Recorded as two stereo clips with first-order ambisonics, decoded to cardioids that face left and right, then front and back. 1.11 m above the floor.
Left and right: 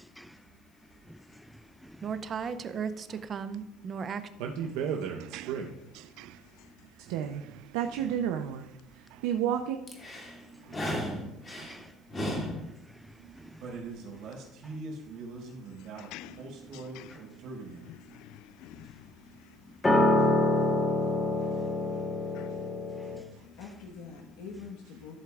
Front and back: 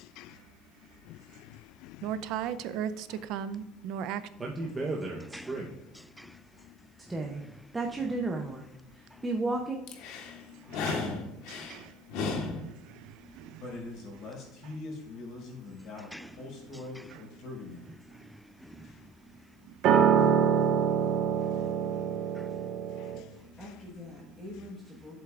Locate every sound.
2.0 s a woman speaking: 150° right, 0.5 m
4.4 s a man speaking: 105° right, 0.9 m
7.0 s a woman speaking: 100° right, 0.6 m
9.9 s breathing: 15° left, 1.3 m
13.6 s a man speaking: 45° right, 4.5 m
19.8 s a piano: 170° left, 1.1 m
23.6 s a woman speaking: 85° left, 1.3 m